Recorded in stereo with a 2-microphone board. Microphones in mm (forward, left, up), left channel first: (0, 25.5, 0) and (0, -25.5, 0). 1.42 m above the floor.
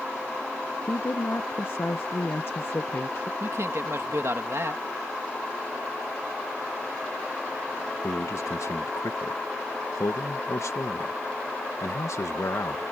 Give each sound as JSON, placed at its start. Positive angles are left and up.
{"t": 0.9, "sound": "a woman speaking", "side_deg": 50}
{"t": 3.4, "sound": "a man speaking", "side_deg": -65}
{"t": 8.0, "sound": "a man speaking", "side_deg": 80}